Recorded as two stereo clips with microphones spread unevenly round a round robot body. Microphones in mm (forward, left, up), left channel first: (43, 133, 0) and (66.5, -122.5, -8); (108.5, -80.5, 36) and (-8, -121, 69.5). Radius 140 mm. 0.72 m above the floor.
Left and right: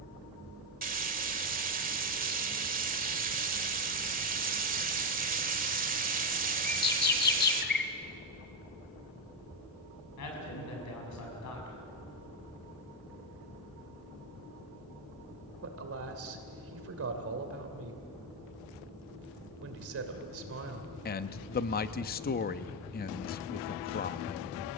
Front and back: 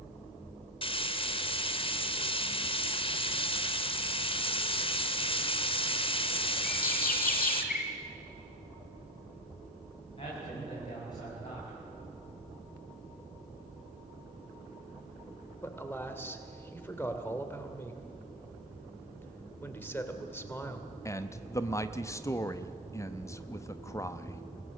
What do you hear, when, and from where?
0.8 s frying: 25° right, 1.6 m
6.6 s a bird: 45° left, 1.9 m
10.2 s a man speaking: 80° left, 6.5 m
15.6 s a man speaking: 50° right, 2.5 m
21.1 s a man speaking: 55° left, 0.7 m